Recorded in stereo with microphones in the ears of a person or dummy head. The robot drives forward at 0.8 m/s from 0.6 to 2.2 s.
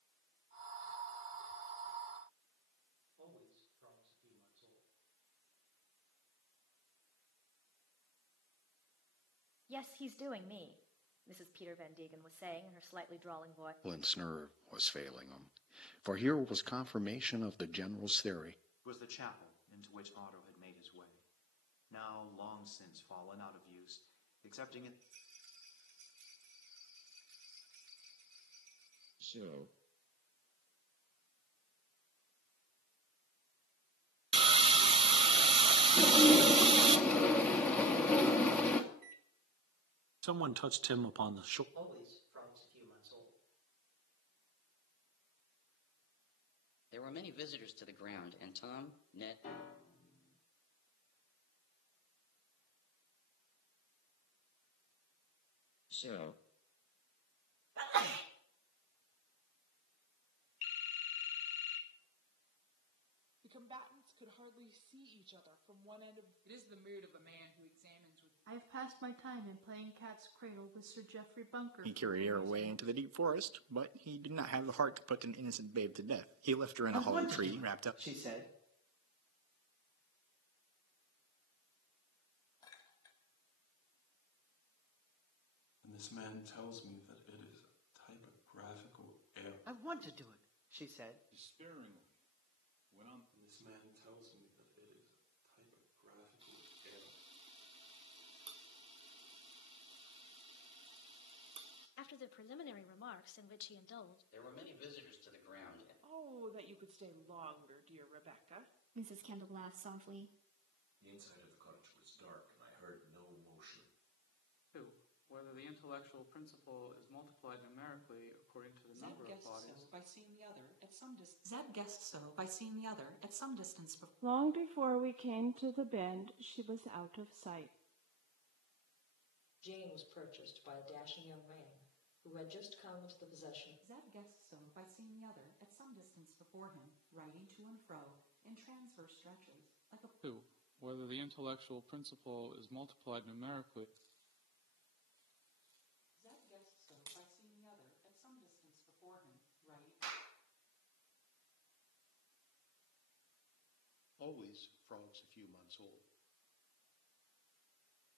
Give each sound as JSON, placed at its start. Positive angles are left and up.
{"t": 3.2, "sound": "a man speaking", "side_deg": -75, "distance_m": 6.5}
{"t": 9.7, "sound": "a woman speaking", "side_deg": -10, "distance_m": 1.4}
{"t": 13.8, "sound": "a man speaking", "side_deg": -5, "distance_m": 0.6}
{"t": 18.9, "sound": "a man speaking", "side_deg": 80, "distance_m": 3.0}
{"t": 25.0, "sound": "a rattle", "side_deg": -80, "distance_m": 9.5}
{"t": 29.2, "sound": "a man speaking", "side_deg": -40, "distance_m": 0.6}
{"t": 34.3, "sound": "sawing", "side_deg": -30, "distance_m": 0.7}
{"t": 36.0, "sound": "dishes clattering", "side_deg": 10, "distance_m": 2.0}
{"t": 38.9, "sound": "a microwave", "side_deg": -45, "distance_m": 2.0}
{"t": 40.2, "sound": "a man speaking", "side_deg": -80, "distance_m": 0.6}
{"t": 41.7, "sound": "a man speaking", "side_deg": -90, "distance_m": 8.5}
{"t": 46.9, "sound": "a man speaking", "side_deg": 55, "distance_m": 1.6}
{"t": 49.4, "sound": "a piano", "side_deg": 40, "distance_m": 5.5}
{"t": 55.9, "sound": "a man speaking", "side_deg": 35, "distance_m": 1.1}
{"t": 57.8, "sound": "a sneeze", "side_deg": -65, "distance_m": 2.5}
{"t": 60.6, "sound": "a phone ringing", "side_deg": 70, "distance_m": 3.0}
{"t": 63.4, "sound": "a woman speaking", "side_deg": -25, "distance_m": 2.0}
{"t": 66.5, "sound": "a woman speaking", "side_deg": -55, "distance_m": 2.0}
{"t": 68.5, "sound": "a woman speaking", "side_deg": -60, "distance_m": 1.3}
{"t": 71.8, "sound": "a man speaking", "side_deg": -85, "distance_m": 0.7}
{"t": 76.9, "sound": "a man speaking", "side_deg": -35, "distance_m": 3.0}
{"t": 82.6, "sound": "a clink", "side_deg": 20, "distance_m": 4.0}
{"t": 85.8, "sound": "a man speaking", "side_deg": 80, "distance_m": 3.5}
{"t": 89.7, "sound": "a man speaking", "side_deg": -10, "distance_m": 1.2}
{"t": 91.3, "sound": "a man speaking", "side_deg": -35, "distance_m": 2.5}
{"t": 93.3, "sound": "a man speaking", "side_deg": -50, "distance_m": 5.0}
{"t": 96.4, "sound": "a camera shutter", "side_deg": -30, "distance_m": 1.8}
{"t": 102.0, "sound": "a woman speaking", "side_deg": 60, "distance_m": 1.6}
{"t": 104.3, "sound": "a man speaking", "side_deg": 50, "distance_m": 8.0}
{"t": 106.0, "sound": "a woman speaking", "side_deg": -35, "distance_m": 1.6}
{"t": 109.0, "sound": "a woman speaking", "side_deg": -40, "distance_m": 0.9}
{"t": 111.0, "sound": "a man speaking", "side_deg": -60, "distance_m": 7.0}
{"t": 114.7, "sound": "a man speaking", "side_deg": 55, "distance_m": 2.5}
{"t": 119.0, "sound": "a woman speaking", "side_deg": -40, "distance_m": 3.0}
{"t": 121.5, "sound": "a woman speaking", "side_deg": -85, "distance_m": 2.5}
{"t": 124.2, "sound": "a woman speaking", "side_deg": -40, "distance_m": 0.6}
{"t": 129.6, "sound": "a woman speaking", "side_deg": 40, "distance_m": 5.5}
{"t": 133.8, "sound": "a woman speaking", "side_deg": -45, "distance_m": 1.9}
{"t": 140.2, "sound": "a man speaking", "side_deg": -25, "distance_m": 0.6}
{"t": 144.0, "sound": "a pop", "side_deg": -20, "distance_m": 2.0}
{"t": 146.2, "sound": "a woman speaking", "side_deg": 15, "distance_m": 6.0}
{"t": 150.0, "sound": "a clap", "side_deg": -70, "distance_m": 3.5}
{"t": 154.2, "sound": "a man speaking", "side_deg": 55, "distance_m": 2.5}